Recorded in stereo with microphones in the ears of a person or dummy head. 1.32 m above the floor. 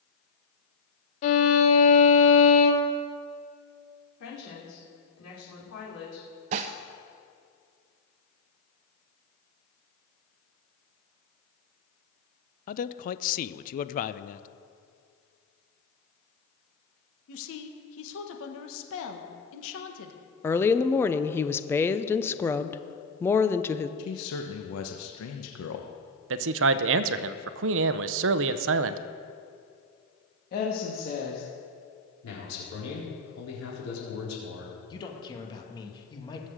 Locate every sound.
1.2 s a violin: 35° left (ahead or behind), 0.8 m
4.2 s a woman speaking: 70° left (ahead or behind), 3.5 m
6.5 s dishes clattering: 40° right (ahead or behind), 0.6 m
12.7 s a man speaking: 45° left (ahead or behind), 0.6 m
17.3 s a woman speaking: 75° left (ahead or behind), 1.7 m
20.4 s a woman speaking: 10° left (ahead or behind), 0.6 m
24.0 s a man speaking: 70° left (ahead or behind), 1.0 m
26.3 s a man speaking: 80° right, 0.6 m
30.5 s a woman speaking: 50° left (ahead or behind), 1.7 m
32.2 s a man speaking: 80° left, 4 m
34.9 s a man speaking: 20° left (ahead or behind), 1.9 m